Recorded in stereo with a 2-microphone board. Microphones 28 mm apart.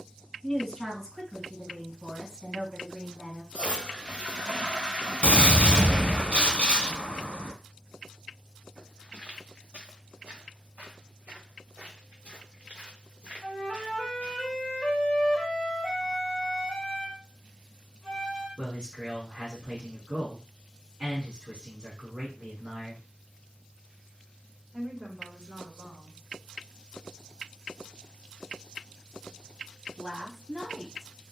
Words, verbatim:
News travels quickly through the green forest and over the green meadow. Well, this grill has a plating of gold, and his twistings are greatly admired. Henry Dunbar was not alone. Last night,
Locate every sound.
0.4 s a woman speaking: centre (ahead or behind), 2 m
3.5 s a toilet flushing: 35° right (ahead or behind), 2.5 m
5.2 s a gunshot: 55° left (ahead or behind), 0.7 m
8.8 s footsteps: 35° right (ahead or behind), 1.4 m; by 14.4 s 40° right (ahead or behind), 2.5 m
13.4 s a flute: 5° left (ahead or behind), 1.5 m
18.6 s a man speaking: 35° right (ahead or behind), 2.0 m
24.7 s a woman speaking: 10° right (ahead or behind), 2 m
30.0 s a woman speaking: 5° right (ahead or behind), 1.0 m